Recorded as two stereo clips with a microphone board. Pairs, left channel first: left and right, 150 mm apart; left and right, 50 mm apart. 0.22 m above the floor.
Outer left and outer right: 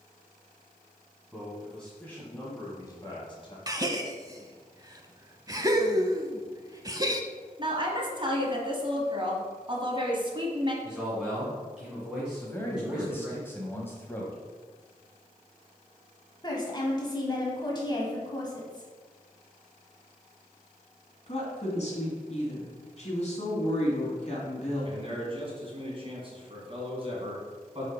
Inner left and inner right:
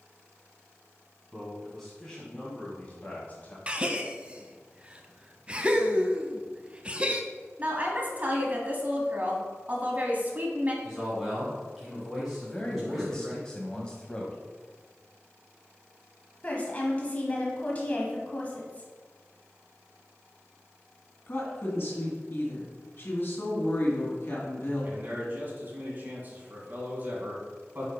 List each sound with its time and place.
1.3 s a man speaking: 5° right (ahead or behind), 1.7 m; by 3.6 s 35° left (ahead or behind), 1.7 m
3.7 s a gasp: 25° right (ahead or behind), 0.5 m
7.6 s a woman speaking: 35° right (ahead or behind), 1.2 m
10.8 s a man speaking: 5° right (ahead or behind), 1.9 m
12.4 s a man speaking: 15° left (ahead or behind), 1.0 m
16.4 s a woman speaking: 30° left (ahead or behind), 1.2 m
21.3 s a woman speaking: 50° left (ahead or behind), 1.8 m
24.8 s a man speaking: 40° right (ahead or behind), 2 m